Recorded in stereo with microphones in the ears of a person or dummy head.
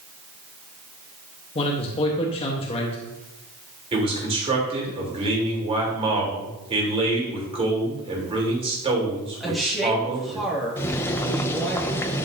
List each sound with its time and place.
1.6 s a man speaking: 35° left (ahead or behind), 1.1 m
3.9 s a man speaking: 30° right (ahead or behind), 3 m
9.4 s a woman speaking: 5° left (ahead or behind), 2.0 m
10.8 s boiling: 15° left (ahead or behind), 0.6 m